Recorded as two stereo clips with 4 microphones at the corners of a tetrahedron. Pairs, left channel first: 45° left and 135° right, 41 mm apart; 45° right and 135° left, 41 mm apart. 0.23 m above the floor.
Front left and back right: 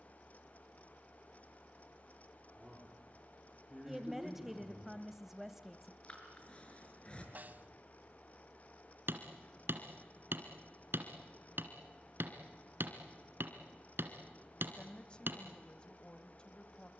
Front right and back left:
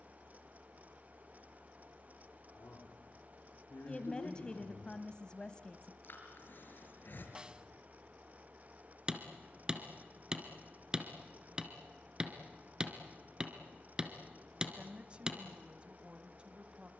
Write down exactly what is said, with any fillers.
He had meditated upon Missus Westgate's... Send the two in order to report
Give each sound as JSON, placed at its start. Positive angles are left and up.
{"t": 2.5, "sound": "a man speaking", "azimuth_deg": -55, "distance_m": 8.5}
{"t": 3.9, "sound": "a woman speaking", "azimuth_deg": -60, "distance_m": 1.0}
{"t": 6.0, "sound": "breathing", "azimuth_deg": -15, "distance_m": 4.5}
{"t": 7.3, "sound": "a snare drum", "azimuth_deg": -160, "distance_m": 0.7}
{"t": 9.1, "sound": "hammering", "azimuth_deg": -155, "distance_m": 2.0}
{"t": 14.8, "sound": "a woman speaking", "azimuth_deg": 90, "distance_m": 1.4}